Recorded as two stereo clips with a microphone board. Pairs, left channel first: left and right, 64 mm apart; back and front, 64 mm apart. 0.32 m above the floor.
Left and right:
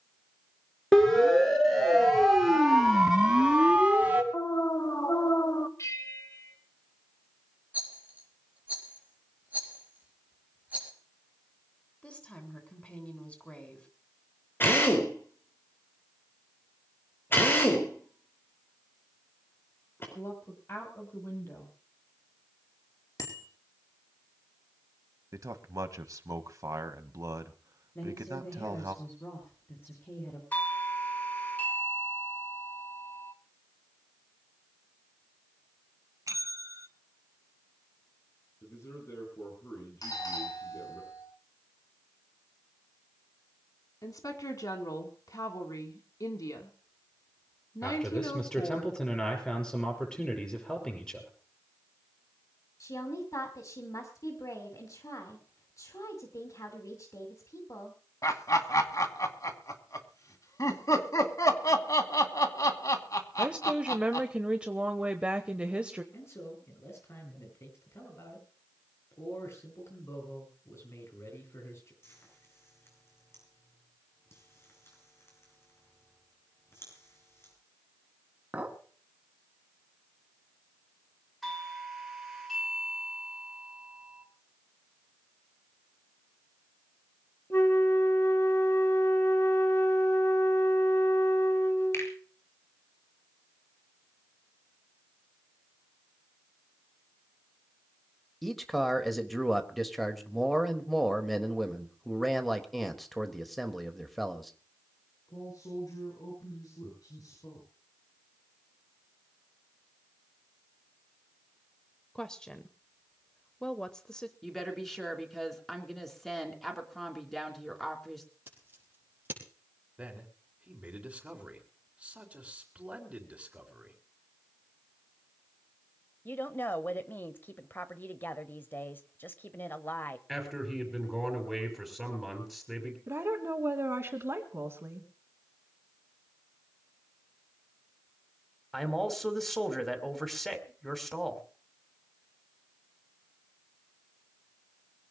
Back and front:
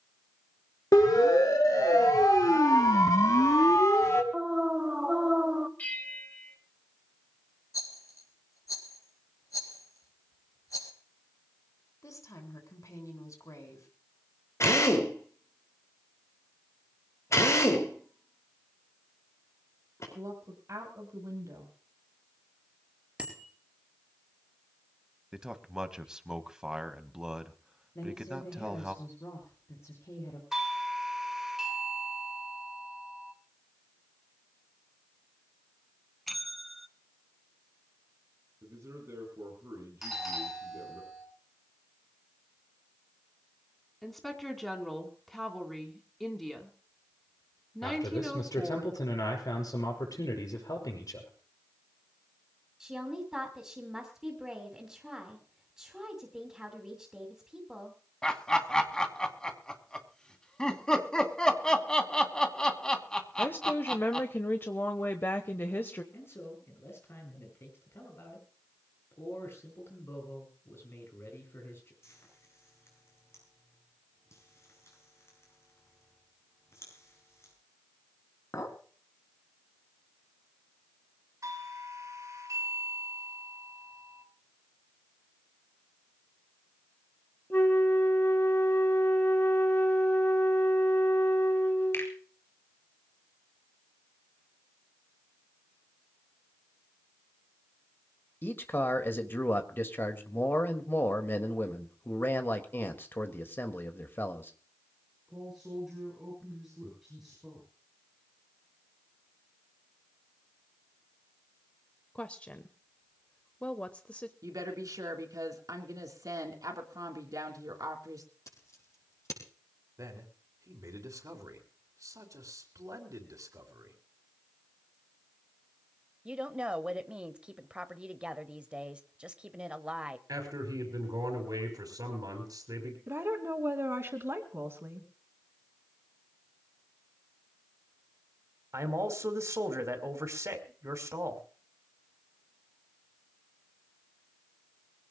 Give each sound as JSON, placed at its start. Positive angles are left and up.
{"t": 0.9, "sound": "a siren", "azimuth_deg": 170, "distance_m": 4.5}
{"t": 4.3, "sound": "an alarm", "azimuth_deg": 70, "distance_m": 1.0}
{"t": 5.8, "sound": "a bell", "azimuth_deg": 115, "distance_m": 3.5}
{"t": 7.7, "sound": "a rattle", "azimuth_deg": -155, "distance_m": 3.5}
{"t": 12.0, "sound": "a woman speaking", "azimuth_deg": 160, "distance_m": 3.5}
{"t": 14.6, "sound": "a drill", "azimuth_deg": 145, "distance_m": 5.0}
{"t": 20.1, "sound": "a woman speaking", "azimuth_deg": 40, "distance_m": 8.0}
{"t": 23.2, "sound": "a bicycle bell", "azimuth_deg": 70, "distance_m": 4.5}
{"t": 25.3, "sound": "a man speaking", "azimuth_deg": -75, "distance_m": 1.6}
{"t": 27.9, "sound": "a woman speaking", "azimuth_deg": 140, "distance_m": 5.0}
{"t": 30.5, "sound": "a doorbell", "azimuth_deg": 75, "distance_m": 1.4}
{"t": 36.3, "sound": "a bell", "azimuth_deg": -90, "distance_m": 0.9}
{"t": 38.6, "sound": "a man speaking", "azimuth_deg": 50, "distance_m": 9.5}
{"t": 40.0, "sound": "a doorbell", "azimuth_deg": 85, "distance_m": 7.0}
{"t": 44.0, "sound": "a woman speaking", "azimuth_deg": 95, "distance_m": 3.0}
{"t": 47.8, "sound": "a man speaking", "azimuth_deg": 165, "distance_m": 6.0}
{"t": 52.8, "sound": "a woman speaking", "azimuth_deg": 80, "distance_m": 3.0}
{"t": 58.2, "sound": "laughter", "azimuth_deg": 105, "distance_m": 2.5}
{"t": 63.4, "sound": "a woman speaking", "azimuth_deg": -155, "distance_m": 1.0}
{"t": 66.1, "sound": "a man speaking", "azimuth_deg": 130, "distance_m": 7.5}
{"t": 72.0, "sound": "frying", "azimuth_deg": 135, "distance_m": 8.5}
{"t": 78.5, "sound": "a clink", "azimuth_deg": -155, "distance_m": 2.5}
{"t": 81.4, "sound": "a doorbell", "azimuth_deg": 0, "distance_m": 3.5}
{"t": 87.5, "sound": "a flute", "azimuth_deg": 130, "distance_m": 2.0}
{"t": 91.9, "sound": "a finger snap", "azimuth_deg": 130, "distance_m": 5.0}
{"t": 98.4, "sound": "a man speaking", "azimuth_deg": 175, "distance_m": 1.5}
{"t": 105.3, "sound": "a man speaking", "azimuth_deg": 85, "distance_m": 6.5}
{"t": 112.2, "sound": "a woman speaking", "azimuth_deg": 145, "distance_m": 0.9}
{"t": 114.4, "sound": "a woman speaking", "azimuth_deg": 5, "distance_m": 3.5}
{"t": 118.5, "sound": "scissors", "azimuth_deg": -145, "distance_m": 4.5}
{"t": 120.0, "sound": "a man speaking", "azimuth_deg": -20, "distance_m": 4.0}
{"t": 126.2, "sound": "a woman speaking", "azimuth_deg": 60, "distance_m": 1.1}
{"t": 130.3, "sound": "a man speaking", "azimuth_deg": 0, "distance_m": 6.5}
{"t": 133.1, "sound": "a woman speaking", "azimuth_deg": -45, "distance_m": 3.0}
{"t": 138.7, "sound": "a man speaking", "azimuth_deg": 5, "distance_m": 2.5}